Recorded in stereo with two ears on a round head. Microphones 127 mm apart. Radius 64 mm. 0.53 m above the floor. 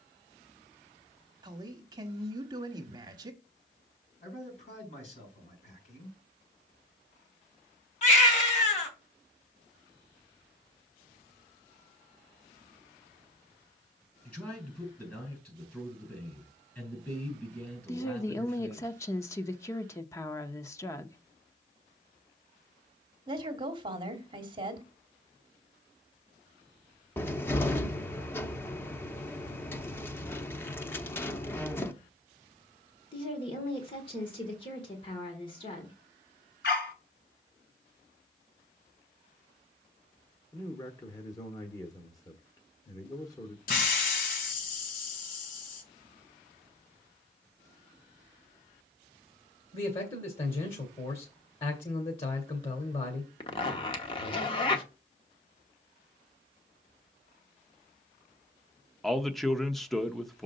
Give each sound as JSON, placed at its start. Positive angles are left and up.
{"t": 1.4, "sound": "a man speaking", "side_deg": -30, "distance_m": 1.3}
{"t": 4.2, "sound": "a man speaking", "side_deg": 50, "distance_m": 4.5}
{"t": 8.0, "sound": "a baby crying", "side_deg": 50, "distance_m": 2.5}
{"t": 14.2, "sound": "a man speaking", "side_deg": 10, "distance_m": 4.5}
{"t": 17.9, "sound": "a woman speaking", "side_deg": 20, "distance_m": 0.6}
{"t": 23.3, "sound": "a woman speaking", "side_deg": -35, "distance_m": 1.4}
{"t": 27.2, "sound": "a cupboard door", "side_deg": 15, "distance_m": 0.6}
{"t": 33.1, "sound": "a woman speaking", "side_deg": 35, "distance_m": 1.5}
{"t": 36.6, "sound": "a dog barking", "side_deg": 85, "distance_m": 1.6}
{"t": 40.5, "sound": "a man speaking", "side_deg": 25, "distance_m": 1.0}
{"t": 43.7, "sound": "a hiss", "side_deg": 60, "distance_m": 1.9}
{"t": 49.7, "sound": "a man speaking", "side_deg": 40, "distance_m": 1.6}
{"t": 53.4, "sound": "a zipper", "side_deg": 35, "distance_m": 1.1}
{"t": 59.0, "sound": "a man speaking", "side_deg": 0, "distance_m": 0.7}